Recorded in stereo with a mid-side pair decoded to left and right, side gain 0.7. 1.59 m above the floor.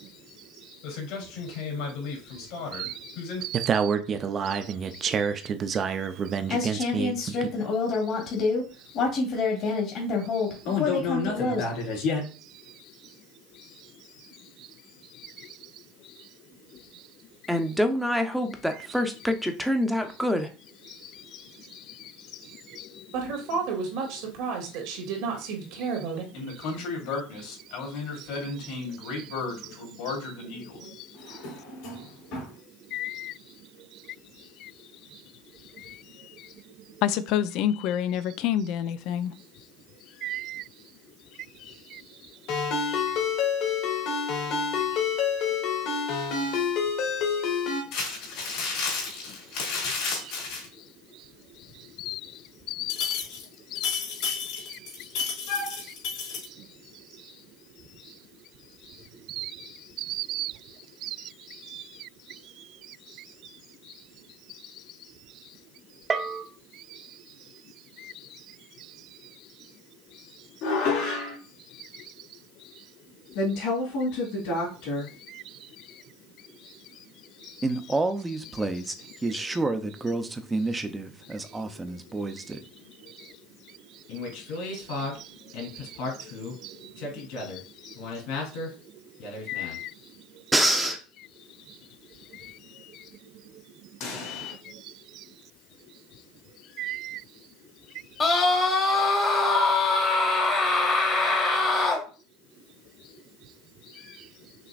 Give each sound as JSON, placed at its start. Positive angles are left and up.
{"t": 0.8, "sound": "a man speaking", "azimuth_deg": 65, "distance_m": 3.5}
{"t": 3.5, "sound": "a man speaking", "azimuth_deg": -35, "distance_m": 0.6}
{"t": 6.5, "sound": "a woman speaking", "azimuth_deg": 55, "distance_m": 1.9}
{"t": 10.7, "sound": "a man speaking", "azimuth_deg": 65, "distance_m": 3.0}
{"t": 17.5, "sound": "a woman speaking", "azimuth_deg": 0, "distance_m": 0.8}
{"t": 23.1, "sound": "a woman speaking", "azimuth_deg": -70, "distance_m": 2.0}
{"t": 26.3, "sound": "a man speaking", "azimuth_deg": 70, "distance_m": 3.0}
{"t": 31.1, "sound": "a drawer", "azimuth_deg": 65, "distance_m": 3.0}
{"t": 37.0, "sound": "a woman speaking", "azimuth_deg": 60, "distance_m": 0.5}
{"t": 42.5, "sound": "a ringtone", "azimuth_deg": 60, "distance_m": 1.9}
{"t": 47.9, "sound": "crumpling", "azimuth_deg": 65, "distance_m": 3.0}
{"t": 52.9, "sound": "a clink", "azimuth_deg": 65, "distance_m": 3.0}
{"t": 55.5, "sound": "a flute", "azimuth_deg": 70, "distance_m": 2.5}
{"t": 66.1, "sound": "a bell", "azimuth_deg": -25, "distance_m": 0.7}
{"t": 70.6, "sound": "dishes clattering", "azimuth_deg": 60, "distance_m": 2.5}
{"t": 73.3, "sound": "a woman speaking", "azimuth_deg": 65, "distance_m": 3.0}
{"t": 77.6, "sound": "a man speaking", "azimuth_deg": -15, "distance_m": 0.7}
{"t": 84.1, "sound": "a man speaking", "azimuth_deg": 65, "distance_m": 3.0}
{"t": 90.5, "sound": "breathing", "azimuth_deg": -5, "distance_m": 0.8}
{"t": 94.0, "sound": "a pop", "azimuth_deg": 65, "distance_m": 2.5}
{"t": 98.2, "sound": "a scream", "azimuth_deg": 30, "distance_m": 1.3}